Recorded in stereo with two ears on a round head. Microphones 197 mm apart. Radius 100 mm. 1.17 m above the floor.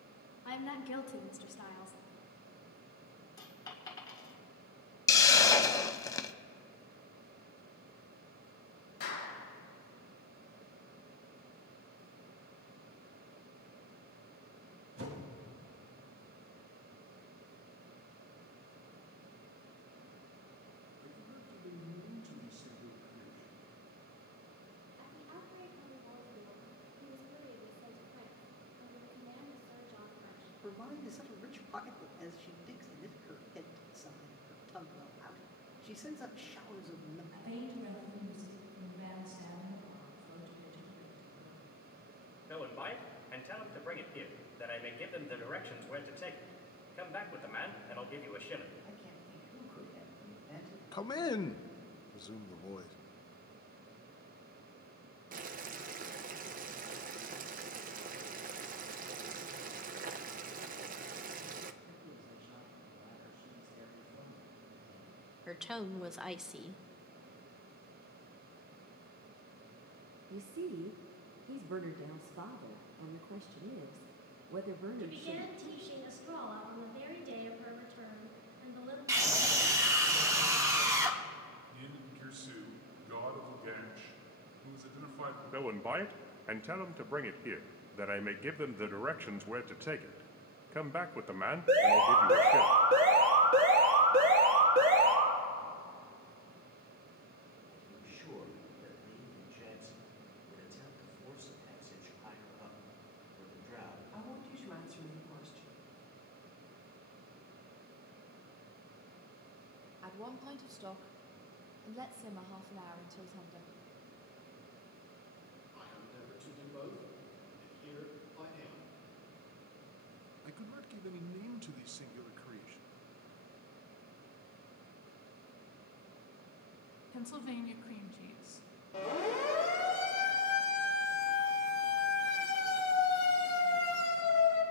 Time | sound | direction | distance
0.5 | a woman speaking | 70° left (ahead or behind) | 1.8 m
3.4 | a dropped coin | 20° left (ahead or behind) | 1.8 m
5.1 | a hiss | 15° left (ahead or behind) | 0.5 m
9.0 | a clap | 55° left (ahead or behind) | 6 m
15.0 | a whoosh | 70° right (ahead or behind) | 7 m
21.0 | a man speaking | 80° right | 3 m
25.0 | a woman speaking | 65° right (ahead or behind) | 3 m
30.6 | a man speaking | centre (ahead or behind) | 1.3 m
37.3 | a woman speaking | 65° right (ahead or behind) | 6 m
42.5 | a man speaking | 10° left (ahead or behind) | 2.5 m
48.8 | a man speaking | 5° right (ahead or behind) | 6 m
50.9 | a man speaking | 20° left (ahead or behind) | 0.6 m
55.3 | boiling | 35° right (ahead or behind) | 0.5 m
61.8 | a man speaking | 80° right | 2 m
65.5 | a woman speaking | 5° right (ahead or behind) | 0.7 m
70.3 | a woman speaking | 65° right (ahead or behind) | 0.7 m
75.0 | a woman speaking | 85° right | 5.5 m
79.1 | a scream | 15° right (ahead or behind) | 1.8 m
81.7 | a man speaking | 70° right (ahead or behind) | 3 m
85.5 | a man speaking | 10° right (ahead or behind) | 0.6 m
91.7 | an alarm | 40° right (ahead or behind) | 2.5 m
97.7 | a man speaking | 15° right (ahead or behind) | 4.5 m
104.1 | a woman speaking | 5° right (ahead or behind) | 7 m
110.0 | a woman speaking | 15° right (ahead or behind) | 0.9 m
115.7 | a man speaking | 5° right (ahead or behind) | 6 m
120.4 | a man speaking | 75° right (ahead or behind) | 0.5 m
127.1 | a woman speaking | 75° left (ahead or behind) | 1.2 m
128.9 | a siren | 30° left (ahead or behind) | 5.5 m